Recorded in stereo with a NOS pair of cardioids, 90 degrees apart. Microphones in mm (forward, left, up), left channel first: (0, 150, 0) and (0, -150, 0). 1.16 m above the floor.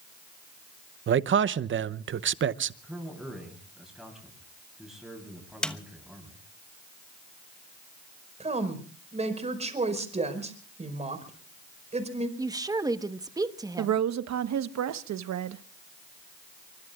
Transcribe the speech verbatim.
But I cautioned them to expect Colonel Urey, a Scotchman, who served in the Parliamentary Army. Come, make your choice, Dent, he mocked. It's me. You surely didn't speak to him. The rose upon his breast is red.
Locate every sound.
1.1 s a man speaking: 40° right, 0.7 m
2.8 s a man speaking: straight ahead, 9 m
5.6 s a snare drum: 5° left, 1.1 m
8.4 s a woman speaking: 20° right, 5 m
12.4 s a woman speaking: 10° right, 1.1 m
13.8 s a woman speaking: 65° right, 1.1 m